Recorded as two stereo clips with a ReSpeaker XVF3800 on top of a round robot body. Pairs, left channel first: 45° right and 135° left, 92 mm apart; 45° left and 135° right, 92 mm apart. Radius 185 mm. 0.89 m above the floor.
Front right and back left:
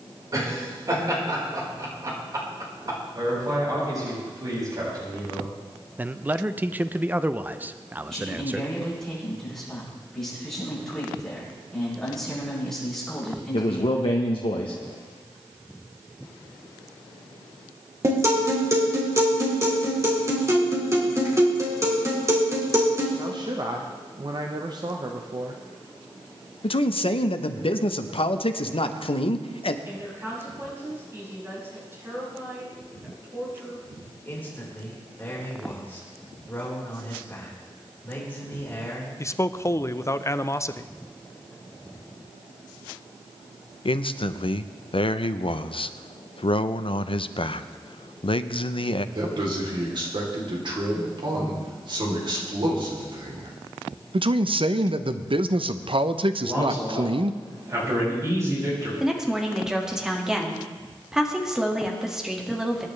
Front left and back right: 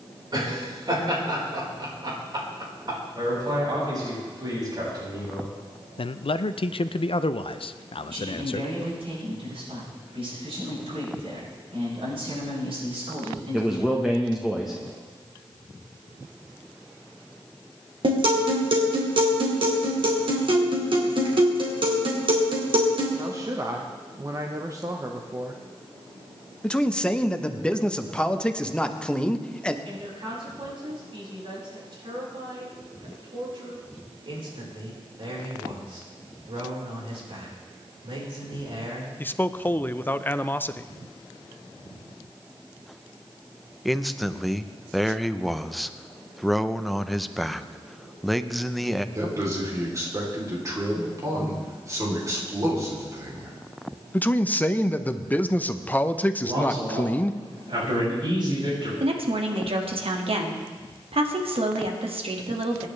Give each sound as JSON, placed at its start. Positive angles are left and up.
{"t": 0.3, "sound": "laughter", "azimuth_deg": -175, "distance_m": 4.5}
{"t": 3.1, "sound": "a man speaking", "azimuth_deg": 180, "distance_m": 6.5}
{"t": 6.0, "sound": "a man speaking", "azimuth_deg": 60, "distance_m": 0.5}
{"t": 8.1, "sound": "a man speaking", "azimuth_deg": -130, "distance_m": 8.0}
{"t": 13.5, "sound": "a man speaking", "azimuth_deg": -50, "distance_m": 1.1}
{"t": 18.0, "sound": "a guitar", "azimuth_deg": -165, "distance_m": 2.5}
{"t": 23.2, "sound": "a man speaking", "azimuth_deg": 170, "distance_m": 1.1}
{"t": 26.6, "sound": "a man speaking", "azimuth_deg": -35, "distance_m": 0.9}
{"t": 29.9, "sound": "a woman speaking", "azimuth_deg": -165, "distance_m": 7.0}
{"t": 34.2, "sound": "a man speaking", "azimuth_deg": -115, "distance_m": 4.5}
{"t": 39.2, "sound": "a man speaking", "azimuth_deg": -10, "distance_m": 0.7}
{"t": 43.9, "sound": "a man speaking", "azimuth_deg": -45, "distance_m": 0.7}
{"t": 49.1, "sound": "a man speaking", "azimuth_deg": 170, "distance_m": 3.0}
{"t": 54.1, "sound": "a man speaking", "azimuth_deg": 115, "distance_m": 0.7}
{"t": 56.4, "sound": "a man speaking", "azimuth_deg": -170, "distance_m": 6.5}
{"t": 59.0, "sound": "a woman speaking", "azimuth_deg": -140, "distance_m": 1.9}